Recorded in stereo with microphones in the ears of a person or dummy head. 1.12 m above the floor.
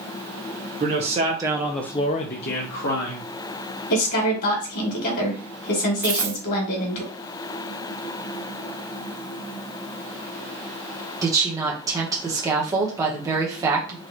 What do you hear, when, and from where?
0.8 s a man speaking: 35° right (ahead or behind), 1.4 m; by 3.3 s 55° left (ahead or behind), 1.5 m
3.9 s a woman speaking: 55° left (ahead or behind), 2.5 m
6.0 s a dropped coin: 5° right (ahead or behind), 0.6 m
11.2 s a woman speaking: 20° right (ahead or behind), 0.9 m